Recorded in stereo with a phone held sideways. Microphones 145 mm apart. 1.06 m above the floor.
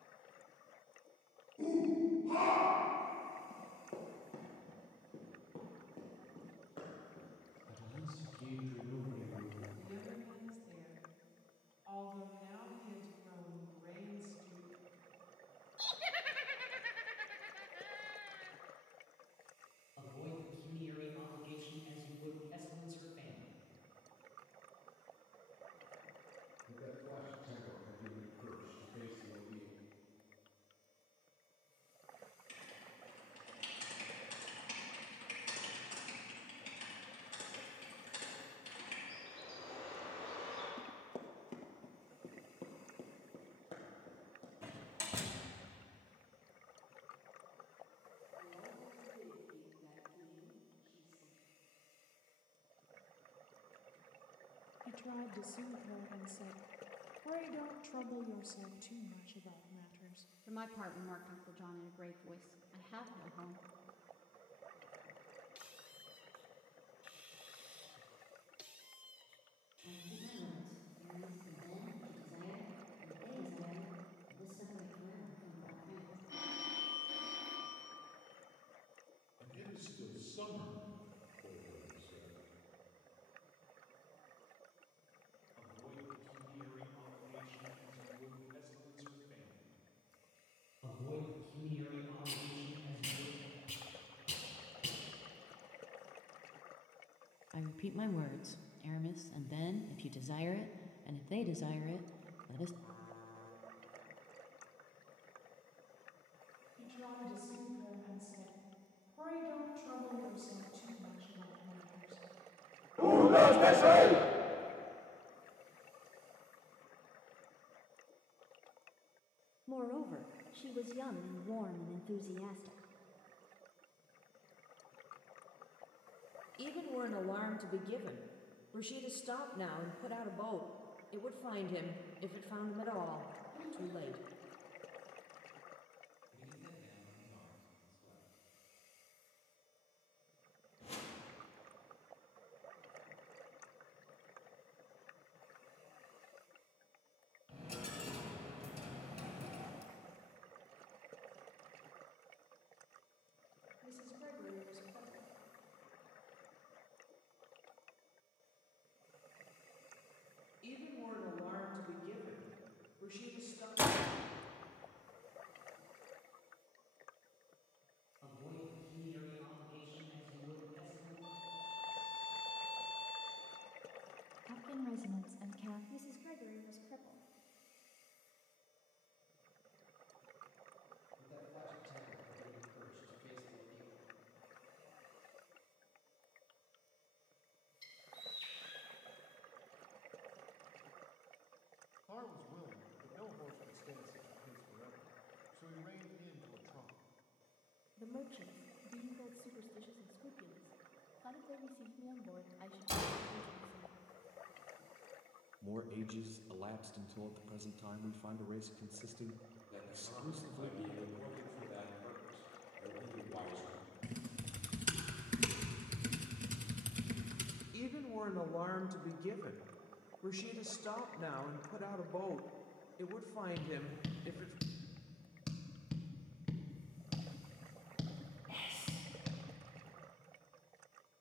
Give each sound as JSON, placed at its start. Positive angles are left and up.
{"t": 1.6, "sound": "a shout", "side_deg": 35, "distance_m": 4.5}
{"t": 3.5, "sound": "running footsteps", "side_deg": 60, "distance_m": 3.5}
{"t": 7.7, "sound": "a man speaking", "side_deg": 60, "distance_m": 2.0}
{"t": 9.8, "sound": "a woman speaking", "side_deg": -20, "distance_m": 4.0}
{"t": 15.8, "sound": "laughter", "side_deg": -10, "distance_m": 0.6}
{"t": 20.0, "sound": "a man speaking", "side_deg": 85, "distance_m": 4.5}
{"t": 26.7, "sound": "a man speaking", "side_deg": 80, "distance_m": 5.0}
{"t": 32.5, "sound": "writing", "side_deg": 60, "distance_m": 3.0}
{"t": 39.1, "sound": "a bird", "side_deg": 40, "distance_m": 5.0}
{"t": 40.8, "sound": "running footsteps", "side_deg": 45, "distance_m": 1.6}
{"t": 44.6, "sound": "a door slam", "side_deg": -20, "distance_m": 1.7}
{"t": 48.4, "sound": "a woman speaking", "side_deg": 45, "distance_m": 3.0}
{"t": 54.9, "sound": "a woman speaking", "side_deg": 70, "distance_m": 0.7}
{"t": 60.5, "sound": "a woman speaking", "side_deg": 0, "distance_m": 0.7}
{"t": 65.5, "sound": "a squeak", "side_deg": -10, "distance_m": 0.6}
{"t": 69.8, "sound": "a woman speaking", "side_deg": 80, "distance_m": 3.5}
{"t": 76.3, "sound": "a phone ringing", "side_deg": -20, "distance_m": 1.0}
{"t": 79.4, "sound": "a man speaking", "side_deg": 70, "distance_m": 3.0}
{"t": 85.6, "sound": "a man speaking", "side_deg": 5, "distance_m": 4.5}
{"t": 90.8, "sound": "a man speaking", "side_deg": 75, "distance_m": 3.0}
{"t": 92.2, "sound": "tape being pulled", "side_deg": 60, "distance_m": 2.0}
{"t": 97.5, "sound": "a woman speaking", "side_deg": 55, "distance_m": 0.6}
{"t": 102.8, "sound": "typing on a keyboard", "side_deg": 35, "distance_m": 1.5}
{"t": 106.8, "sound": "a woman speaking", "side_deg": 0, "distance_m": 5.0}
{"t": 113.0, "sound": "a shout", "side_deg": -20, "distance_m": 0.8}
{"t": 119.7, "sound": "a woman speaking", "side_deg": 10, "distance_m": 0.6}
{"t": 126.6, "sound": "a woman speaking", "side_deg": 35, "distance_m": 0.8}
{"t": 133.5, "sound": "a child speaking", "side_deg": -10, "distance_m": 3.0}
{"t": 136.3, "sound": "a man speaking", "side_deg": 80, "distance_m": 3.5}
{"t": 140.8, "sound": "a whoosh", "side_deg": 45, "distance_m": 1.4}
{"t": 147.5, "sound": "a dropped coin", "side_deg": -40, "distance_m": 2.0}
{"t": 153.8, "sound": "a woman speaking", "side_deg": -40, "distance_m": 1.8}
{"t": 160.6, "sound": "a woman speaking", "side_deg": 70, "distance_m": 2.5}
{"t": 163.8, "sound": "a gunshot", "side_deg": -15, "distance_m": 0.6}
{"t": 168.2, "sound": "a man speaking", "side_deg": 15, "distance_m": 5.0}
{"t": 171.2, "sound": "a violin", "side_deg": 35, "distance_m": 0.7}
{"t": 174.5, "sound": "a woman speaking", "side_deg": -5, "distance_m": 0.7}
{"t": 175.9, "sound": "a woman speaking", "side_deg": 50, "distance_m": 1.1}
{"t": 181.2, "sound": "a man speaking", "side_deg": 55, "distance_m": 4.5}
{"t": 187.8, "sound": "a bird", "side_deg": 30, "distance_m": 2.0}
{"t": 192.1, "sound": "a man speaking", "side_deg": 15, "distance_m": 1.3}
{"t": 198.0, "sound": "a woman speaking", "side_deg": 10, "distance_m": 1.0}
{"t": 202.9, "sound": "a gunshot", "side_deg": -45, "distance_m": 1.6}
{"t": 205.6, "sound": "a man speaking", "side_deg": -45, "distance_m": 0.8}
{"t": 209.7, "sound": "a man speaking", "side_deg": 50, "distance_m": 3.0}
{"t": 214.0, "sound": "typing on a keyboard", "side_deg": -65, "distance_m": 0.7}
{"t": 217.7, "sound": "a woman speaking", "side_deg": 25, "distance_m": 0.8}
{"t": 223.6, "sound": "tapping", "side_deg": 5, "distance_m": 1.0}
{"t": 228.5, "sound": "whispering", "side_deg": -20, "distance_m": 1.5}